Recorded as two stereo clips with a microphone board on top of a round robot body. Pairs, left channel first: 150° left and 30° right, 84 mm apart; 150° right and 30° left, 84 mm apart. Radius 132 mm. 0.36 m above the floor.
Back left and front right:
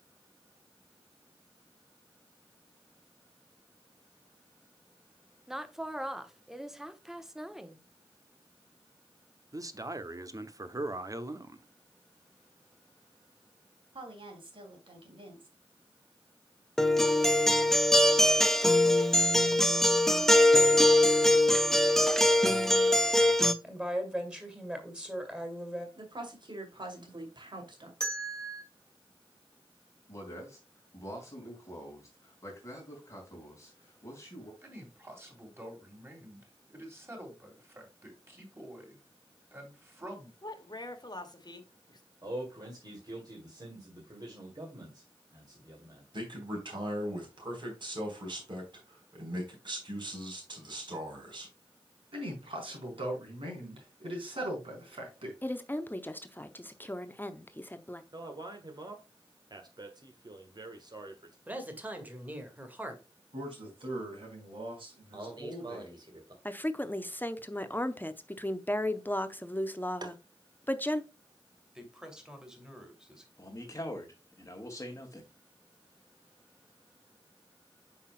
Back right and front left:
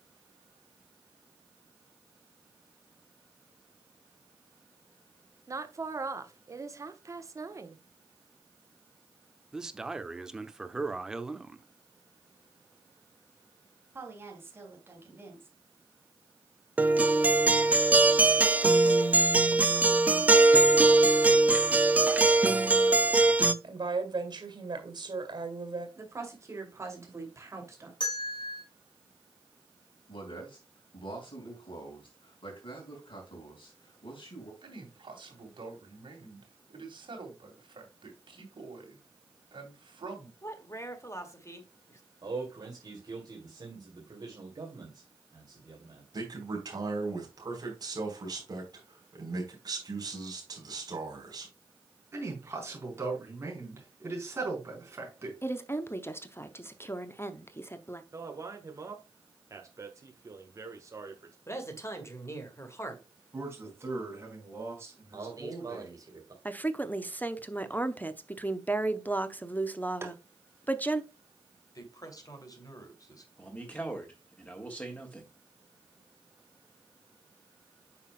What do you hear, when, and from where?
5.5 s a woman speaking: 55° left, 1.2 m
9.5 s a man speaking: 50° right, 1.0 m
13.9 s a woman speaking: 35° right, 3 m
16.8 s a guitar: 70° left, 0.9 m
23.6 s a woman speaking: 45° left, 2.5 m
26.0 s a woman speaking: 20° right, 2.5 m
28.0 s a bell: 130° right, 2.5 m
30.1 s a man speaking: 155° right, 3.5 m
34.6 s a man speaking: 30° left, 3 m
40.4 s a man speaking: 165° left, 1.9 m
42.2 s a man speaking: 5° left, 2.5 m
46.1 s a man speaking: 5° right, 4 m
52.1 s a man speaking: 30° right, 4.5 m
55.4 s a woman speaking: 170° right, 0.9 m
58.1 s a man speaking: 10° right, 1.5 m
61.5 s a man speaking: 100° right, 2.0 m
63.3 s a man speaking: 30° right, 4.5 m
65.1 s a man speaking: 10° right, 3 m
66.5 s a woman speaking: 175° left, 1.0 m
70.0 s tapping: 25° right, 1.2 m
71.8 s a woman speaking: 115° right, 2.5 m
73.4 s a man speaking: 150° left, 1.6 m